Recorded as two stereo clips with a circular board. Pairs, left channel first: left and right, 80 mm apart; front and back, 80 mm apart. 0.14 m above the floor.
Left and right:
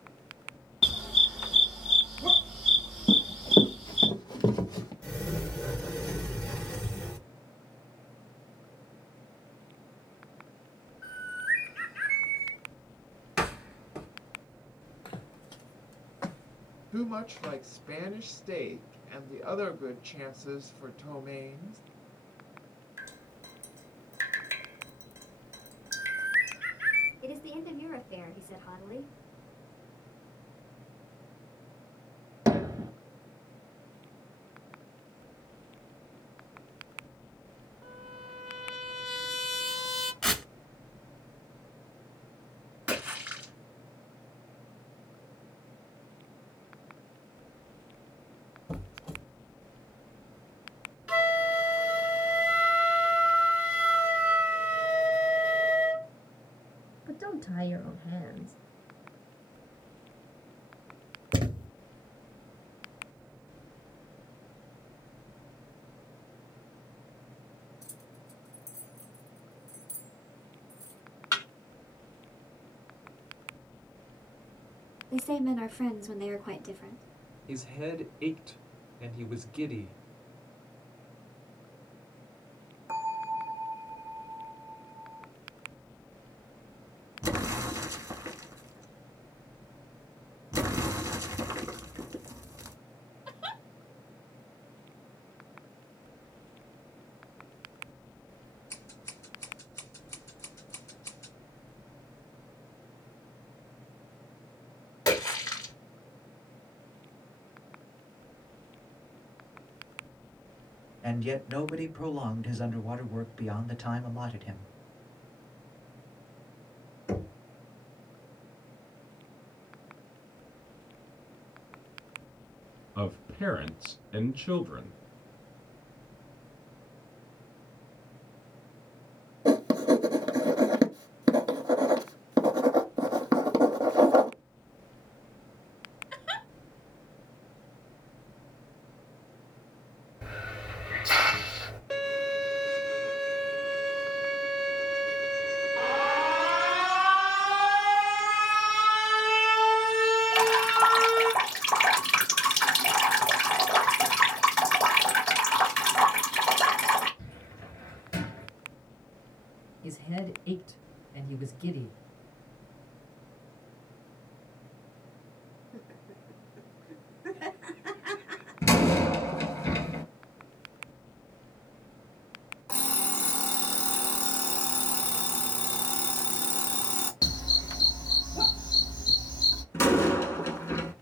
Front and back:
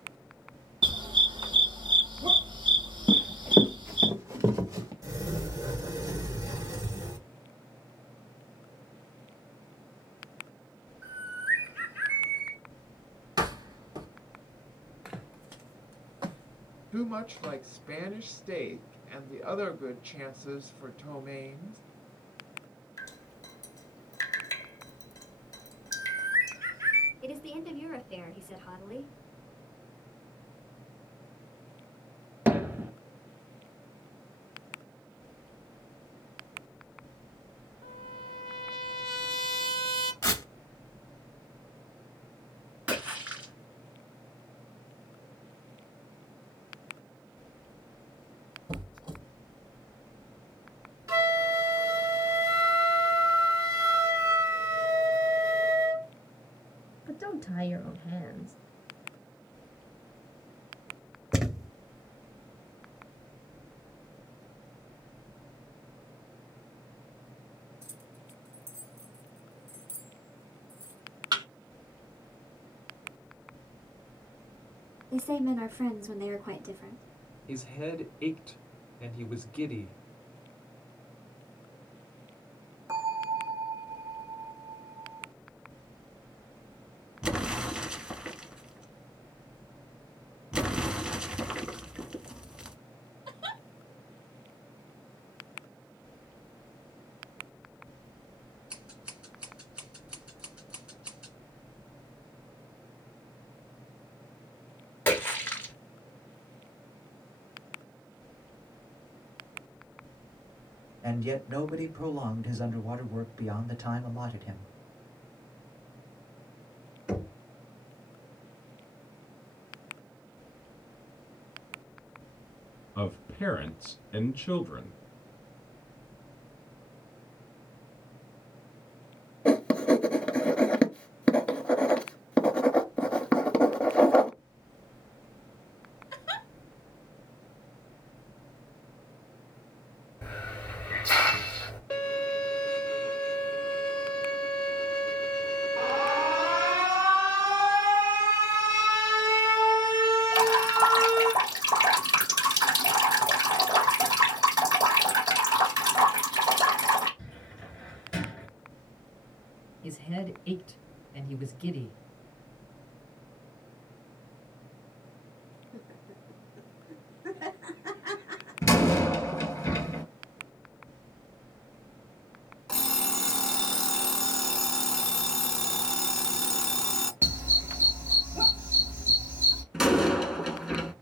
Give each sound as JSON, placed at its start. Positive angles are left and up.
{"t": 0.8, "sound": "a dog barking", "azimuth_deg": -175, "distance_m": 1.8}
{"t": 3.1, "sound": "running footsteps", "azimuth_deg": 95, "distance_m": 0.5}
{"t": 5.0, "sound": "a sliding door", "azimuth_deg": 160, "distance_m": 2.5}
{"t": 11.0, "sound": "a bird", "azimuth_deg": 180, "distance_m": 1.7}
{"t": 13.4, "sound": "a door slam", "azimuth_deg": -170, "distance_m": 1.6}
{"t": 15.1, "sound": "footsteps", "azimuth_deg": 90, "distance_m": 0.8}
{"t": 16.9, "sound": "a woman speaking", "azimuth_deg": -145, "distance_m": 1.1}
{"t": 23.0, "sound": "dripping", "azimuth_deg": -40, "distance_m": 0.7}
{"t": 25.9, "sound": "a bird", "azimuth_deg": -155, "distance_m": 0.8}
{"t": 27.2, "sound": "a woman speaking", "azimuth_deg": 85, "distance_m": 1.3}
{"t": 32.5, "sound": "hammering", "azimuth_deg": -125, "distance_m": 0.7}
{"t": 37.8, "sound": "a trumpet", "azimuth_deg": 180, "distance_m": 1.0}
{"t": 40.2, "sound": "tearing paper", "azimuth_deg": 10, "distance_m": 0.9}
{"t": 42.9, "sound": "a splash", "azimuth_deg": -135, "distance_m": 1.6}
{"t": 48.7, "sound": "a squeak", "azimuth_deg": 175, "distance_m": 2.0}
{"t": 51.1, "sound": "a flute", "azimuth_deg": -160, "distance_m": 1.5}
{"t": 57.1, "sound": "a woman speaking", "azimuth_deg": 45, "distance_m": 1.6}
{"t": 61.3, "sound": "a thud", "azimuth_deg": -95, "distance_m": 0.5}
{"t": 67.8, "sound": "keys jangling", "azimuth_deg": 130, "distance_m": 1.6}
{"t": 71.3, "sound": "a thud", "azimuth_deg": 150, "distance_m": 2.0}
{"t": 75.1, "sound": "a woman speaking", "azimuth_deg": -175, "distance_m": 1.5}
{"t": 77.5, "sound": "a man speaking", "azimuth_deg": -35, "distance_m": 1.0}
{"t": 82.9, "sound": "a bell", "azimuth_deg": -145, "distance_m": 0.9}
{"t": 87.2, "sound": "an explosion", "azimuth_deg": -105, "distance_m": 0.9}
{"t": 93.3, "sound": "a giggle", "azimuth_deg": -165, "distance_m": 0.9}
{"t": 98.7, "sound": "scissors", "azimuth_deg": 110, "distance_m": 1.8}
{"t": 105.1, "sound": "a splash", "azimuth_deg": 60, "distance_m": 1.1}
{"t": 111.0, "sound": "a man speaking", "azimuth_deg": 170, "distance_m": 2.0}
{"t": 117.1, "sound": "knocking", "azimuth_deg": 110, "distance_m": 1.6}
{"t": 123.0, "sound": "a man speaking", "azimuth_deg": -35, "distance_m": 1.6}
{"t": 129.4, "sound": "writing", "azimuth_deg": -75, "distance_m": 0.6}
{"t": 136.1, "sound": "a giggle", "azimuth_deg": 20, "distance_m": 0.9}
{"t": 140.2, "sound": "a hiss", "azimuth_deg": -30, "distance_m": 1.0}
{"t": 141.9, "sound": "a violin", "azimuth_deg": 5, "distance_m": 1.0}
{"t": 145.8, "sound": "an alarm", "azimuth_deg": 180, "distance_m": 1.5}
{"t": 150.3, "sound": "dripping", "azimuth_deg": 170, "distance_m": 2.0}
{"t": 157.2, "sound": "a cupboard door", "azimuth_deg": 75, "distance_m": 1.3}
{"t": 159.8, "sound": "a man speaking", "azimuth_deg": 60, "distance_m": 1.6}
{"t": 165.7, "sound": "laughter", "azimuth_deg": -175, "distance_m": 2.0}
{"t": 168.6, "sound": "a door slam", "azimuth_deg": 45, "distance_m": 1.4}
{"t": 172.7, "sound": "an alarm clock", "azimuth_deg": 70, "distance_m": 0.8}
{"t": 177.2, "sound": "a dog barking", "azimuth_deg": 125, "distance_m": 1.4}
{"t": 179.7, "sound": "a door slam", "azimuth_deg": 100, "distance_m": 0.9}